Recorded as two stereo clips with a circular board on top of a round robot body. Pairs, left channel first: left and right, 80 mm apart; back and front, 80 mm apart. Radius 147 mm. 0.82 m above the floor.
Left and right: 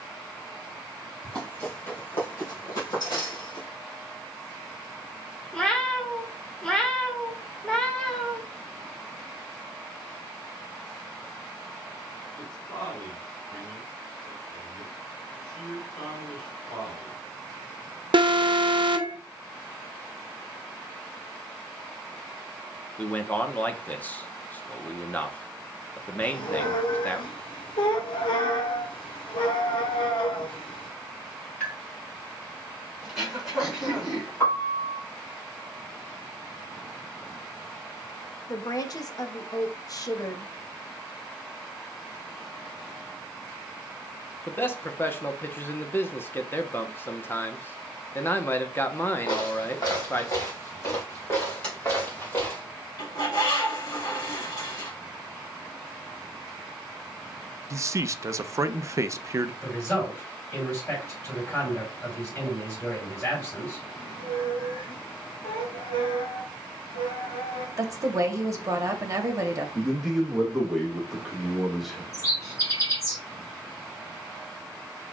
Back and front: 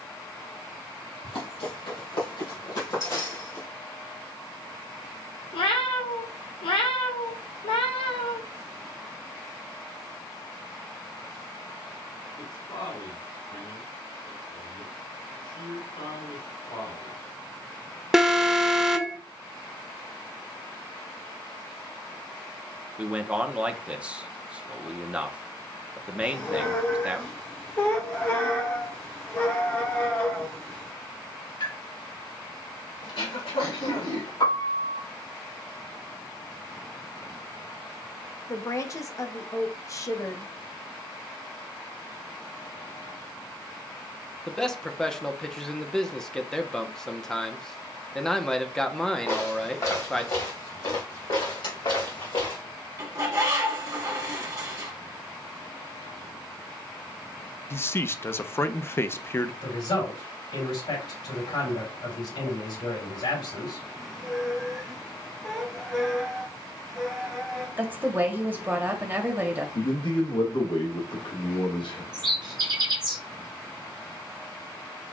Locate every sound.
1.2 s running footsteps: 170° left, 2.5 m; by 3.7 s 120° left, 2.5 m
5.5 s a cat meowing: 170° left, 1.0 m
12.4 s a man speaking: 165° left, 4 m
18.1 s an alarm: 85° right, 0.8 m
23.0 s a man speaking: 50° left, 1.0 m
26.2 s a squeak: 110° left, 0.8 m
31.6 s tapping: 160° left, 3.5 m
33.0 s throat clearing: 175° right, 3.5 m
34.4 s a piano: 155° left, 3.5 m
38.5 s a woman speaking: 130° left, 1.0 m
44.5 s a man speaking: 105° left, 1.0 m
49.3 s footsteps: 120° left, 2.5 m; by 52.6 s 160° left, 4.5 m
51.6 s a sliding door: 165° left, 3 m
53.0 s a bird: 55° left, 1.8 m
57.7 s a man speaking: 130° right, 0.7 m
59.6 s a man speaking: 165° left, 4 m
64.0 s a squeak: 95° left, 1.2 m
67.8 s a woman speaking: 60° right, 1.3 m
69.8 s a man speaking: straight behind, 1.4 m
72.1 s a bird: 35° left, 0.5 m